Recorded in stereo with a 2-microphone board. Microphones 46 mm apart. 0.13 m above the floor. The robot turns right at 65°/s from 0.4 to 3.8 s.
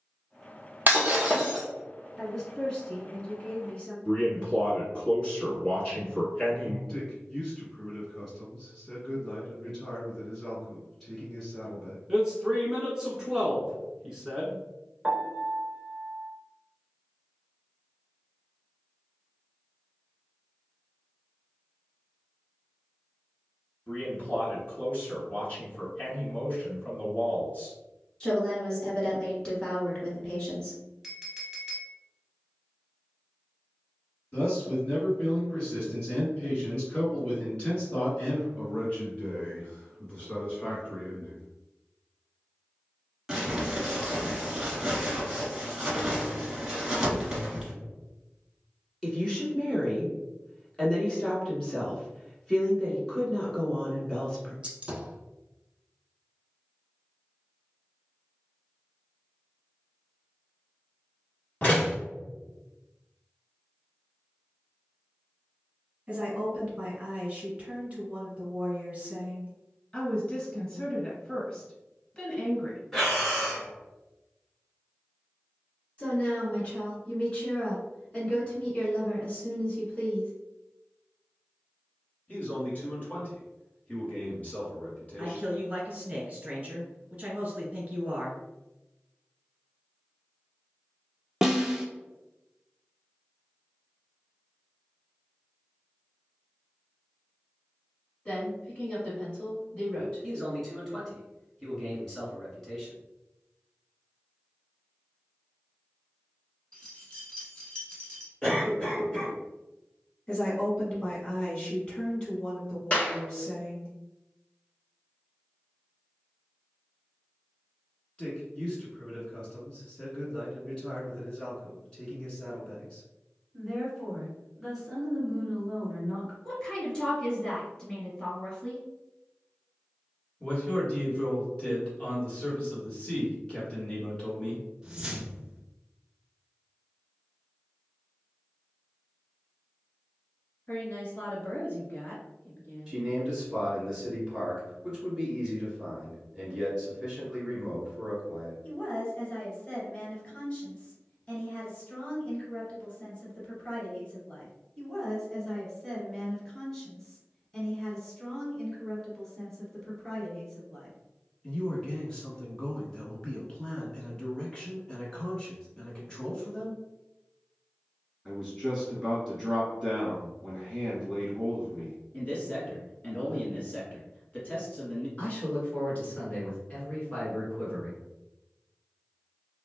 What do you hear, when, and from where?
0.9 s breaking glass: 45° right, 0.9 m; by 1.6 s 5° left, 0.9 m
2.2 s a woman speaking: 5° left (ahead or behind), 1.1 m; by 4.0 s 20° left (ahead or behind), 1.1 m
4.0 s a man speaking: 25° left (ahead or behind), 1.4 m
6.9 s a man speaking: 5° left (ahead or behind), 1.3 m
12.1 s a man speaking: 15° right (ahead or behind), 1.4 m
15.0 s a piano: 15° right (ahead or behind), 0.9 m
23.9 s a man speaking: 30° left (ahead or behind), 1.3 m
28.2 s a woman speaking: 15° left (ahead or behind), 1.5 m
31.0 s a clink: 5° right (ahead or behind), 1.2 m
34.3 s a man speaking: 25° left (ahead or behind), 1.5 m
38.6 s a man speaking: 25° left (ahead or behind), 1.6 m
43.3 s crumpling: 15° right (ahead or behind), 1.3 m
49.0 s a woman speaking: 15° left (ahead or behind), 1.2 m
54.6 s a gunshot: 25° right (ahead or behind), 0.6 m
61.6 s a door slam: 30° left (ahead or behind), 1.2 m
66.1 s a woman speaking: 30° right (ahead or behind), 1.5 m
69.9 s a woman speaking: 25° left (ahead or behind), 1.6 m
72.9 s breathing: 10° left (ahead or behind), 1.3 m
76.0 s a woman speaking: 20° left (ahead or behind), 1.5 m
82.3 s a man speaking: 30° left (ahead or behind), 1.6 m
85.2 s a man speaking: 25° right (ahead or behind), 1.5 m
91.4 s a snare drum: 10° right (ahead or behind), 0.5 m
98.2 s a woman speaking: 20° left (ahead or behind), 1.8 m
100.2 s a man speaking: 10° left (ahead or behind), 1.6 m
106.7 s keys jangling: 20° left (ahead or behind), 0.9 m
108.4 s a cough: 15° left (ahead or behind), 1.8 m
110.3 s a woman speaking: 20° left (ahead or behind), 1.5 m
112.9 s a clap: 25° left (ahead or behind), 1.2 m
118.2 s a man speaking: 20° left (ahead or behind), 1.3 m
123.5 s a woman speaking: centre (ahead or behind), 1.5 m
126.4 s a woman speaking: 25° left (ahead or behind), 1.8 m
130.4 s a man speaking: 20° left (ahead or behind), 1.5 m
134.8 s a whoosh: 20° right (ahead or behind), 0.6 m
140.7 s a woman speaking: 45° left (ahead or behind), 1.5 m
142.9 s a man speaking: centre (ahead or behind), 1.3 m
148.6 s a woman speaking: 30° left (ahead or behind), 1.5 m
154.8 s a woman speaking: 15° left (ahead or behind), 1.5 m
161.4 s a man speaking: 15° left (ahead or behind), 1.1 m
168.2 s a man speaking: centre (ahead or behind), 1.4 m
172.1 s a man speaking: 30° left (ahead or behind), 1.5 m
175.2 s a man speaking: 35° left (ahead or behind), 1.5 m